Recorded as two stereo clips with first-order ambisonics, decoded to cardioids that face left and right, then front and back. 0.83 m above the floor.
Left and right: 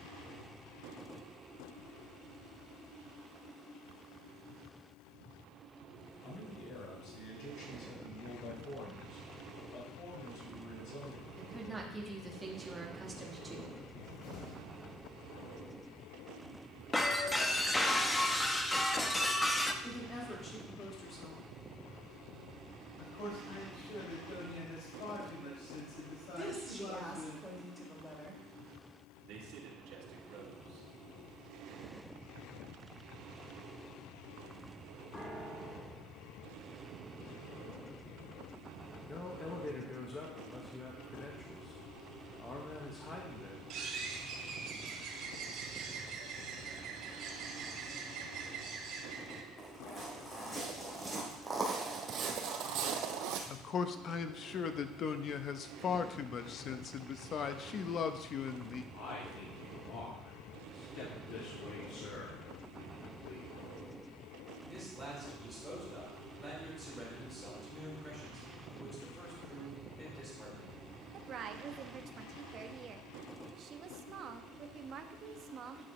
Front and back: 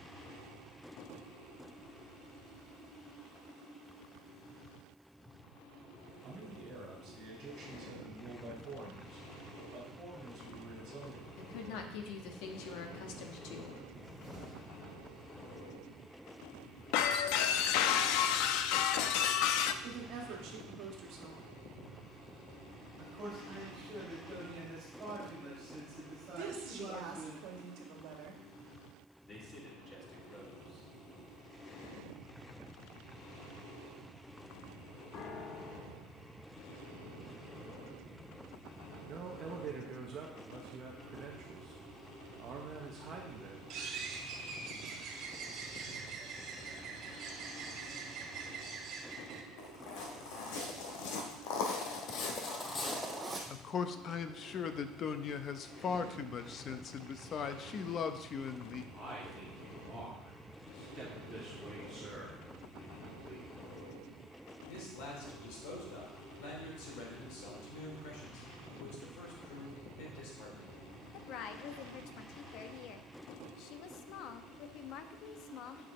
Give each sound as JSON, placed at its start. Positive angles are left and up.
{"t": 6.2, "sound": "a man speaking", "azimuth_deg": 130, "distance_m": 3.5}
{"t": 11.4, "sound": "a woman speaking", "azimuth_deg": -5, "distance_m": 1.2}
{"t": 13.9, "sound": "a cupboard door", "azimuth_deg": 80, "distance_m": 3.5}
{"t": 16.9, "sound": "breaking glass", "azimuth_deg": 10, "distance_m": 0.5}
{"t": 19.8, "sound": "a woman speaking", "azimuth_deg": 155, "distance_m": 1.8}
{"t": 23.0, "sound": "a man speaking", "azimuth_deg": 115, "distance_m": 4.5}
{"t": 26.4, "sound": "a woman speaking", "azimuth_deg": 175, "distance_m": 1.7}
{"t": 29.2, "sound": "a man speaking", "azimuth_deg": -70, "distance_m": 2.5}
{"t": 35.1, "sound": "a piano", "azimuth_deg": 5, "distance_m": 0.9}
{"t": 39.0, "sound": "a man speaking", "azimuth_deg": 150, "distance_m": 0.9}
{"t": 43.7, "sound": "a bird", "azimuth_deg": -135, "distance_m": 1.7}
{"t": 49.6, "sound": "footsteps", "azimuth_deg": 15, "distance_m": 4.0}
{"t": 53.5, "sound": "a man speaking", "azimuth_deg": 45, "distance_m": 0.5}
{"t": 58.9, "sound": "a man speaking", "azimuth_deg": 85, "distance_m": 1.9}
{"t": 64.7, "sound": "a man speaking", "azimuth_deg": 0, "distance_m": 3.5}
{"t": 71.1, "sound": "a woman speaking", "azimuth_deg": -35, "distance_m": 0.7}